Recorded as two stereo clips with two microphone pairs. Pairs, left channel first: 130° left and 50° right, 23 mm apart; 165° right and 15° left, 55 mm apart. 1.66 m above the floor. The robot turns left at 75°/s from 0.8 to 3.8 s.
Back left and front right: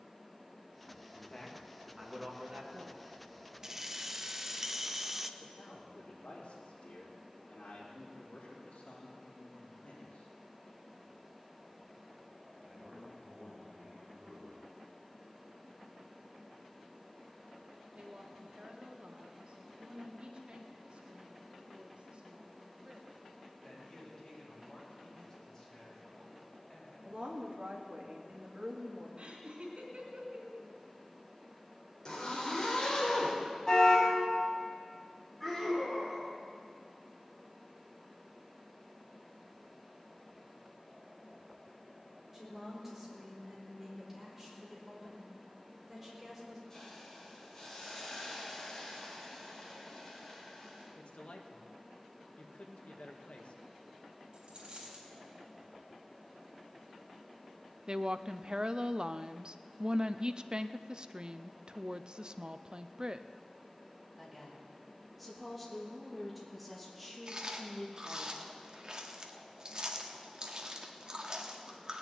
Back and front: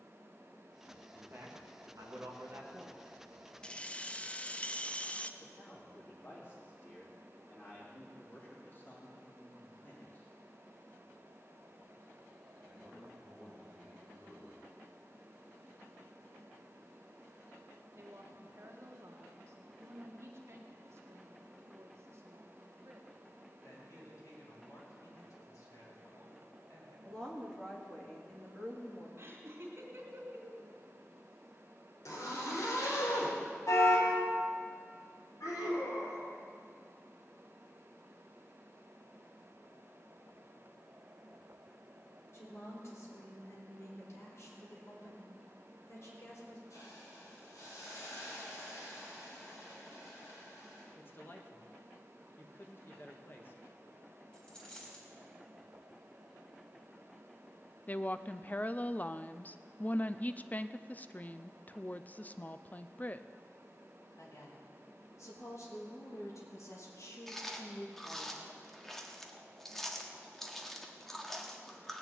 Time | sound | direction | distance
1.1 | a man speaking | 80° left | 2.5 m
3.6 | keys jangling | 105° right | 0.7 m
5.4 | a man speaking | 155° left | 3.5 m
8.2 | a man speaking | 150° left | 3 m
12.7 | a man speaking | 120° right | 6.5 m
17.9 | a woman speaking | 10° right | 1.7 m
23.6 | a man speaking | 160° right | 6.5 m
27.1 | a woman speaking | 90° right | 3.5 m
29.2 | laughter | 20° right | 3 m
32.0 | a zipper | 170° right | 4.5 m
33.7 | a car horn | 165° right | 4.5 m
35.4 | a scream | 145° right | 6 m
42.3 | a woman speaking | 130° right | 5 m
46.7 | a hiss | 160° right | 6.5 m
51.0 | a man speaking | 150° left | 1.7 m
54.3 | a dropped coin | 90° right | 3.5 m
57.9 | a woman speaking | 105° right | 0.5 m
64.2 | a woman speaking | 140° right | 3 m
67.3 | chewing | 80° right | 1.4 m